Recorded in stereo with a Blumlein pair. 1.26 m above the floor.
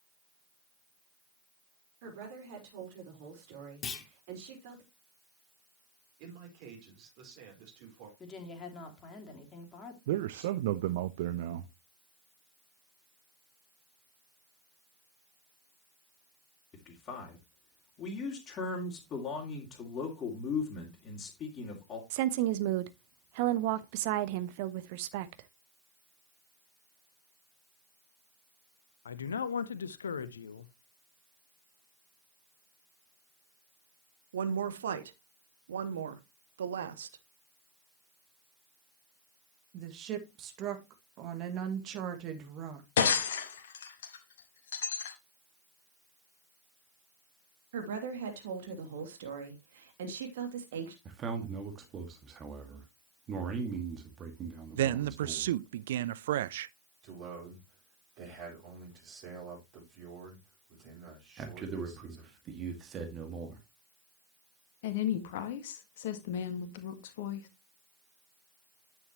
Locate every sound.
2.0 s a woman speaking: 50° right, 5 m
3.8 s a clunk: 25° left, 2.0 m
6.2 s a man speaking: 45° right, 5 m
8.2 s a woman speaking: 20° left, 3 m
10.1 s a man speaking: 55° right, 0.7 m
16.7 s a man speaking: 30° left, 3 m
22.1 s a woman speaking: 50° right, 1.0 m
29.1 s a man speaking: 70° left, 0.9 m
34.3 s a woman speaking: 65° right, 1.1 m
39.7 s a woman speaking: 35° right, 2.0 m
43.0 s breaking glass: 55° left, 1.9 m
47.7 s a woman speaking: 55° right, 2.5 m
51.0 s a man speaking: 30° right, 1.9 m
54.8 s a man speaking: 55° right, 0.5 m
57.0 s a man speaking: 40° right, 5 m
61.4 s a man speaking: 30° right, 2 m
64.8 s a woman speaking: 50° left, 1.8 m